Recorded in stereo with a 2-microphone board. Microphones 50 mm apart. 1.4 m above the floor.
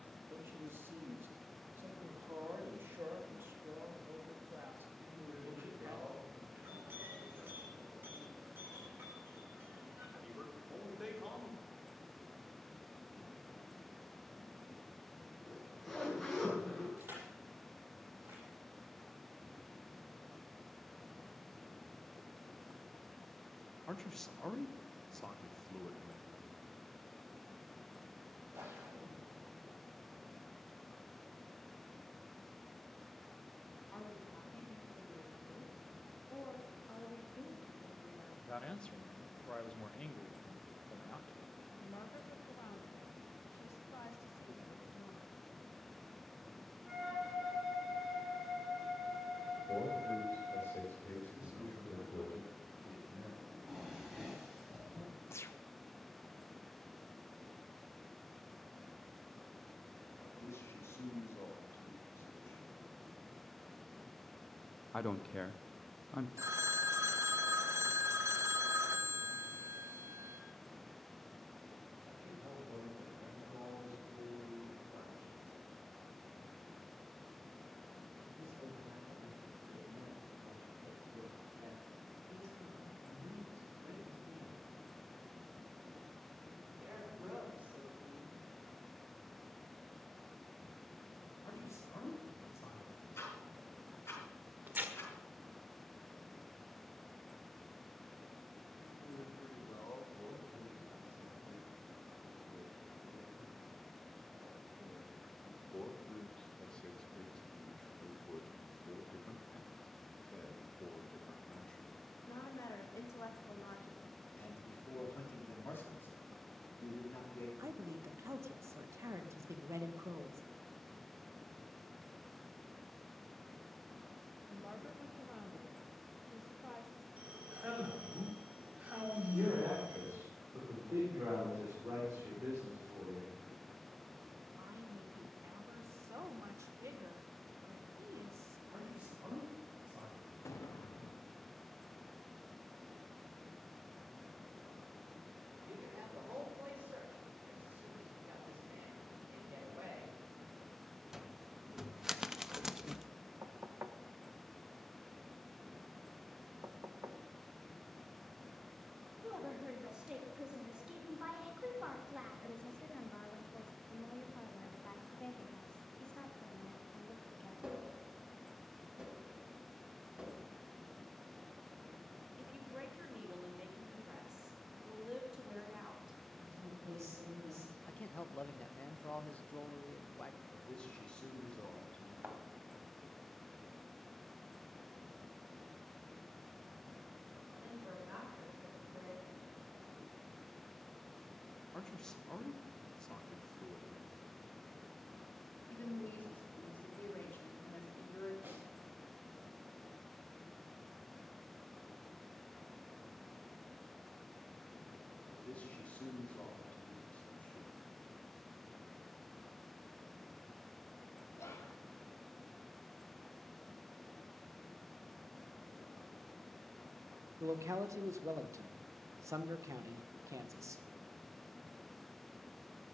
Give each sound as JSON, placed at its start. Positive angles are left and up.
{"t": 0.3, "sound": "a man speaking", "side_deg": -50, "distance_m": 2.0}
{"t": 5.0, "sound": "a man speaking", "side_deg": -25, "distance_m": 5.0}
{"t": 6.5, "sound": "a clink", "side_deg": -45, "distance_m": 8.5}
{"t": 10.1, "sound": "a man speaking", "side_deg": -10, "distance_m": 3.0}
{"t": 15.5, "sound": "a zipper", "side_deg": 0, "distance_m": 7.0}
{"t": 17.0, "sound": "crushing", "side_deg": -50, "distance_m": 9.0}
{"t": 23.9, "sound": "a man speaking", "side_deg": 5, "distance_m": 1.1}
{"t": 28.5, "sound": "a whoosh", "side_deg": -60, "distance_m": 9.5}
{"t": 33.9, "sound": "a woman speaking", "side_deg": 25, "distance_m": 2.5}
{"t": 38.4, "sound": "a man speaking", "side_deg": 15, "distance_m": 0.9}
{"t": 41.8, "sound": "a woman speaking", "side_deg": 70, "distance_m": 1.3}
{"t": 46.9, "sound": "a flute", "side_deg": -10, "distance_m": 4.5}
{"t": 49.7, "sound": "a man speaking", "side_deg": 50, "distance_m": 5.5}
{"t": 51.3, "sound": "a man speaking", "side_deg": -25, "distance_m": 4.0}
{"t": 53.5, "sound": "a drawer", "side_deg": -5, "distance_m": 4.5}
{"t": 55.3, "sound": "a gunshot", "side_deg": 60, "distance_m": 0.7}
{"t": 60.2, "sound": "a man speaking", "side_deg": 60, "distance_m": 2.5}
{"t": 64.9, "sound": "a man speaking", "side_deg": 10, "distance_m": 0.7}
{"t": 66.4, "sound": "a phone ringing", "side_deg": -70, "distance_m": 1.1}
{"t": 72.1, "sound": "a man speaking", "side_deg": -45, "distance_m": 8.5}
{"t": 78.4, "sound": "a man speaking", "side_deg": -60, "distance_m": 9.5}
{"t": 82.3, "sound": "a man speaking", "side_deg": -75, "distance_m": 8.5}
{"t": 86.8, "sound": "a woman speaking", "side_deg": -35, "distance_m": 5.0}
{"t": 91.5, "sound": "a man speaking", "side_deg": 75, "distance_m": 5.0}
{"t": 93.2, "sound": "ticking", "side_deg": 55, "distance_m": 5.5}
{"t": 94.7, "sound": "tearing paper", "side_deg": -40, "distance_m": 1.5}
{"t": 98.8, "sound": "a man speaking", "side_deg": 80, "distance_m": 2.5}
{"t": 100.2, "sound": "a man speaking", "side_deg": -65, "distance_m": 7.5}
{"t": 105.7, "sound": "a man speaking", "side_deg": 15, "distance_m": 1.4}
{"t": 112.1, "sound": "a woman speaking", "side_deg": 80, "distance_m": 2.5}
{"t": 114.4, "sound": "a man speaking", "side_deg": 45, "distance_m": 3.0}
{"t": 117.6, "sound": "a woman speaking", "side_deg": -70, "distance_m": 1.2}
{"t": 124.5, "sound": "a woman speaking", "side_deg": -5, "distance_m": 1.0}
{"t": 127.2, "sound": "a man speaking", "side_deg": -30, "distance_m": 4.0}
{"t": 129.3, "sound": "a man speaking", "side_deg": -70, "distance_m": 5.0}
{"t": 134.6, "sound": "a woman speaking", "side_deg": -70, "distance_m": 1.6}
{"t": 138.7, "sound": "a man speaking", "side_deg": -25, "distance_m": 6.5}
{"t": 140.4, "sound": "an explosion", "side_deg": 70, "distance_m": 0.6}
{"t": 145.6, "sound": "a man speaking", "side_deg": -45, "distance_m": 6.0}
{"t": 151.1, "sound": "a cupboard door", "side_deg": -10, "distance_m": 0.6}
{"t": 153.4, "sound": "knocking", "side_deg": -60, "distance_m": 0.7}
{"t": 159.2, "sound": "a woman speaking", "side_deg": -15, "distance_m": 3.0}
{"t": 162.4, "sound": "a woman speaking", "side_deg": 20, "distance_m": 1.9}
{"t": 167.6, "sound": "tapping", "side_deg": -20, "distance_m": 1.2}
{"t": 172.4, "sound": "a woman speaking", "side_deg": -10, "distance_m": 2.5}
{"t": 176.4, "sound": "a woman speaking", "side_deg": -90, "distance_m": 8.0}
{"t": 177.9, "sound": "a man speaking", "side_deg": 25, "distance_m": 0.7}
{"t": 180.5, "sound": "a man speaking", "side_deg": 20, "distance_m": 3.5}
{"t": 182.2, "sound": "a thud", "side_deg": -40, "distance_m": 1.9}
{"t": 187.6, "sound": "a woman speaking", "side_deg": -30, "distance_m": 4.5}
{"t": 191.7, "sound": "a man speaking", "side_deg": 10, "distance_m": 1.3}
{"t": 195.7, "sound": "a woman speaking", "side_deg": 40, "distance_m": 3.5}
{"t": 198.4, "sound": "a snare drum", "side_deg": -45, "distance_m": 6.0}
{"t": 205.3, "sound": "a man speaking", "side_deg": 30, "distance_m": 4.0}
{"t": 211.3, "sound": "whispering", "side_deg": 75, "distance_m": 3.0}
{"t": 217.4, "sound": "a man speaking", "side_deg": -85, "distance_m": 1.0}